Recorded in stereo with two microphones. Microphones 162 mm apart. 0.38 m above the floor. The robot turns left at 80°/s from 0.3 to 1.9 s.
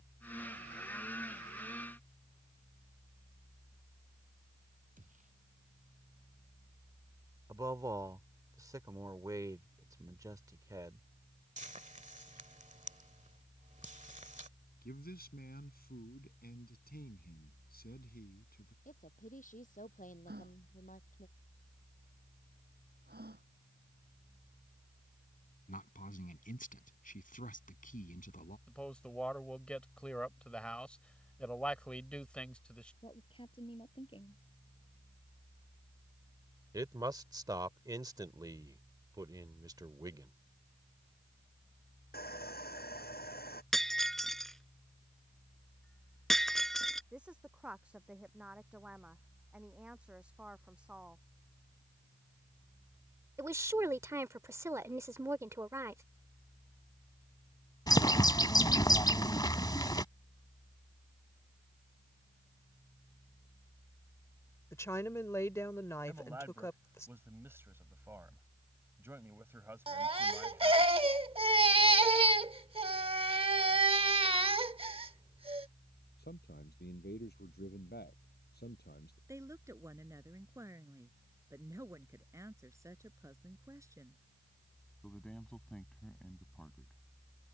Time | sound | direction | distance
5.0 | a gunshot | 50° right (ahead or behind) | ?
7.5 | a man speaking | 20° right (ahead or behind) | ?
11.6 | frying | 50° right (ahead or behind) | ?
14.8 | a man speaking | 70° left (ahead or behind) | ?
18.9 | a woman speaking | 55° left (ahead or behind) | ?
20.3 | a gasp | 80° right | ?
25.7 | a man speaking | 55° left (ahead or behind) | ?
28.7 | a man speaking | 5° left (ahead or behind) | ?
33.0 | a woman speaking | 30° left (ahead or behind) | ?
36.7 | a man speaking | 25° right (ahead or behind) | ?
42.1 | sawing | 70° left (ahead or behind) | ?
43.7 | breaking glass | centre (ahead or behind) | ?
47.1 | a woman speaking | 5° right (ahead or behind) | ?
53.4 | a woman speaking | 20° right (ahead or behind) | ?
57.9 | a bird | 25° left (ahead or behind) | ?
64.7 | a woman speaking | 15° left (ahead or behind) | ?
66.1 | a man speaking | 15° right (ahead or behind) | ?
69.9 | a baby crying | 35° right (ahead or behind) | ?
76.2 | a man speaking | 85° left | ?
79.3 | a woman speaking | 20° right (ahead or behind) | ?
85.0 | a man speaking | 5° left (ahead or behind) | ?